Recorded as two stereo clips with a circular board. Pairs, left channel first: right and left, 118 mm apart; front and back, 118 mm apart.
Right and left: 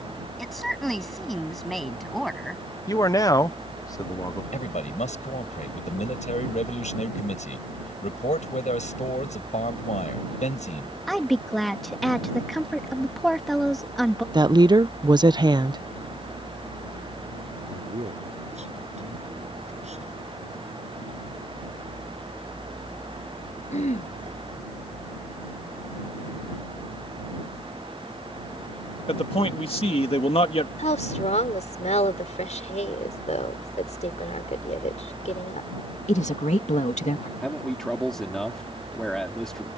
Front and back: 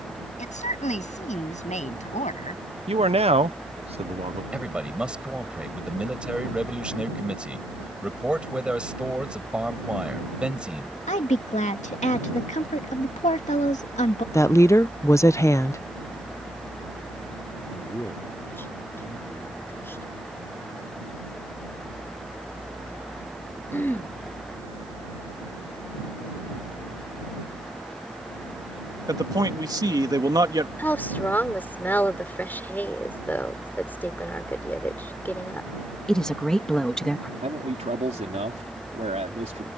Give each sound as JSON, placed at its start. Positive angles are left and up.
{"t": 0.4, "sound": "a woman speaking", "azimuth_deg": 0}
{"t": 2.9, "sound": "a man speaking", "azimuth_deg": -150}
{"t": 4.5, "sound": "a man speaking", "azimuth_deg": -100}
{"t": 11.1, "sound": "a woman speaking", "azimuth_deg": 0}
{"t": 14.3, "sound": "a woman speaking", "azimuth_deg": 55}
{"t": 17.7, "sound": "a man speaking", "azimuth_deg": 70}
{"t": 23.7, "sound": "throat clearing", "azimuth_deg": -75}
{"t": 29.1, "sound": "a man speaking", "azimuth_deg": -125}
{"t": 30.8, "sound": "a woman speaking", "azimuth_deg": -75}
{"t": 36.1, "sound": "a woman speaking", "azimuth_deg": -85}
{"t": 37.4, "sound": "a man speaking", "azimuth_deg": -175}